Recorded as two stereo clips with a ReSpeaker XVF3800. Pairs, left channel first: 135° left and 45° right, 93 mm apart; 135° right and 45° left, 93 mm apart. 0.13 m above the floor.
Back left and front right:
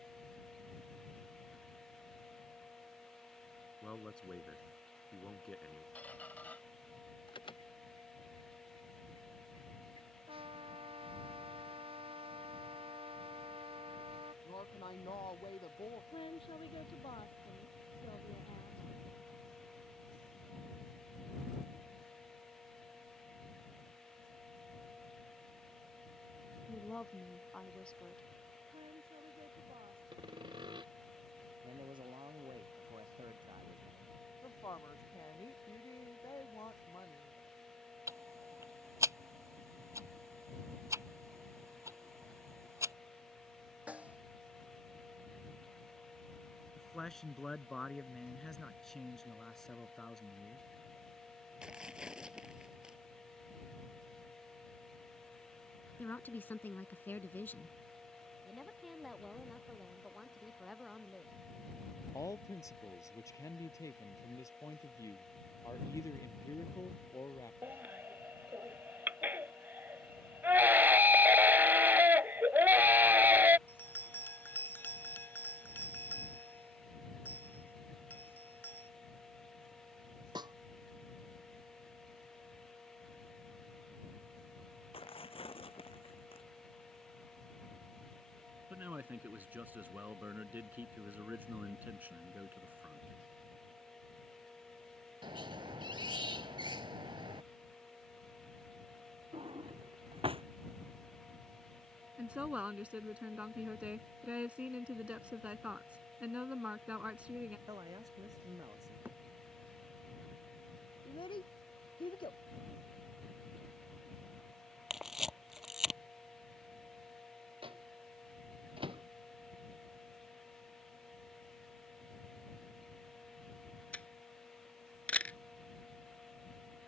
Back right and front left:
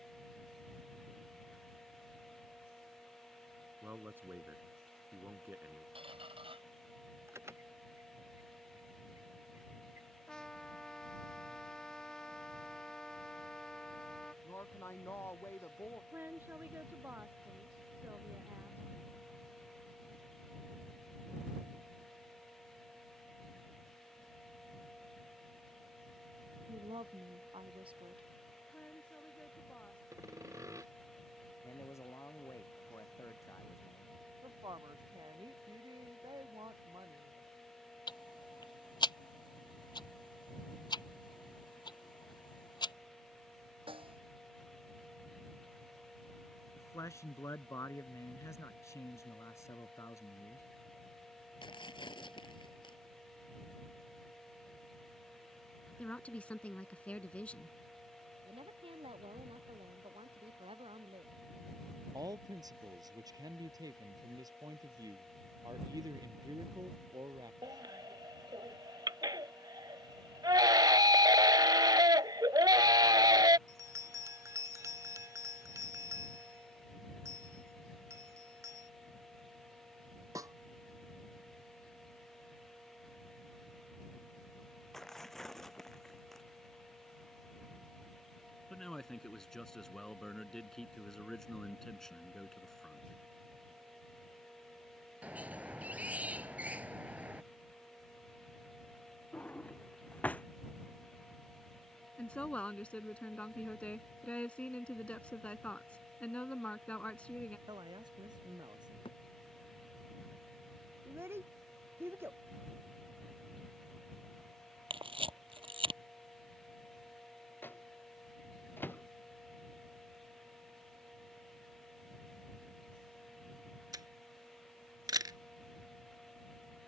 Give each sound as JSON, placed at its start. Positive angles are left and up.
{"t": 3.8, "sound": "a man speaking", "azimuth_deg": 65}
{"t": 6.0, "sound": "a squeak", "azimuth_deg": 60}
{"t": 7.3, "sound": "an alarm", "azimuth_deg": 105}
{"t": 10.3, "sound": "a trumpet", "azimuth_deg": -55}
{"t": 14.4, "sound": "a woman speaking", "azimuth_deg": 160}
{"t": 16.1, "sound": "a woman speaking", "azimuth_deg": 115}
{"t": 26.7, "sound": "a woman speaking", "azimuth_deg": 55}
{"t": 28.7, "sound": "a woman speaking", "azimuth_deg": -60}
{"t": 30.1, "sound": "sawing", "azimuth_deg": -10}
{"t": 31.6, "sound": "a man speaking", "azimuth_deg": -75}
{"t": 34.4, "sound": "a woman speaking", "azimuth_deg": 85}
{"t": 38.1, "sound": "ticking", "azimuth_deg": -100}
{"t": 43.9, "sound": "a snare drum", "azimuth_deg": 30}
{"t": 46.8, "sound": "a man speaking", "azimuth_deg": -145}
{"t": 51.6, "sound": "tearing paper", "azimuth_deg": -125}
{"t": 56.0, "sound": "a woman speaking", "azimuth_deg": 170}
{"t": 58.4, "sound": "a woman speaking", "azimuth_deg": 45}
{"t": 62.1, "sound": "a man speaking", "azimuth_deg": 85}
{"t": 67.6, "sound": "a baby crying", "azimuth_deg": 20}
{"t": 73.7, "sound": "a bell", "azimuth_deg": 80}
{"t": 80.3, "sound": "a snare drum", "azimuth_deg": -5}
{"t": 84.9, "sound": "tearing paper", "azimuth_deg": 140}
{"t": 88.7, "sound": "a man speaking", "azimuth_deg": -60}
{"t": 95.2, "sound": "a squeak", "azimuth_deg": -25}
{"t": 99.3, "sound": "a drawer", "azimuth_deg": -60}
{"t": 102.2, "sound": "a woman speaking", "azimuth_deg": -90}
{"t": 107.7, "sound": "a man speaking", "azimuth_deg": 5}
{"t": 109.0, "sound": "a thud", "azimuth_deg": -110}
{"t": 111.0, "sound": "a child speaking", "azimuth_deg": 110}
{"t": 114.9, "sound": "a camera shutter", "azimuth_deg": 40}
{"t": 117.6, "sound": "a microwave", "azimuth_deg": -65}
{"t": 123.9, "sound": "a camera shutter", "azimuth_deg": 65}